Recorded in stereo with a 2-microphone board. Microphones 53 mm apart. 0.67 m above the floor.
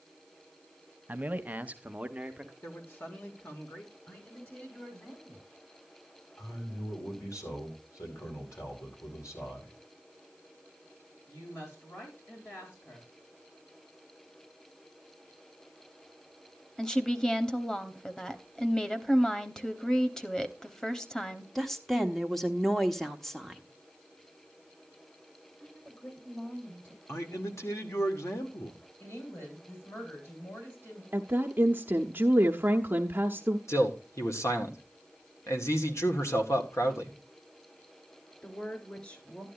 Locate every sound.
1.1 s a man speaking: 30° right (ahead or behind), 1.0 m; by 2.5 s 15° right (ahead or behind), 1.3 m
2.6 s a man speaking: 45° left (ahead or behind), 2 m
4.1 s a man speaking: 50° left (ahead or behind), 7 m
6.4 s a man speaking: 70° left (ahead or behind), 4.5 m
11.3 s a woman speaking: 70° left (ahead or behind), 9.5 m
16.8 s a woman speaking: 15° left (ahead or behind), 1.2 m
21.6 s a woman speaking: 5° left (ahead or behind), 1.3 m
25.6 s a woman speaking: 50° left (ahead or behind), 6.5 m
27.1 s a man speaking: 60° left (ahead or behind), 1.7 m
29.0 s a woman speaking: 60° left (ahead or behind), 8.5 m
31.1 s a woman speaking: 35° right (ahead or behind), 0.9 m
33.7 s a man speaking: 65° left (ahead or behind), 1.7 m
38.4 s a woman speaking: 25° left (ahead or behind), 3 m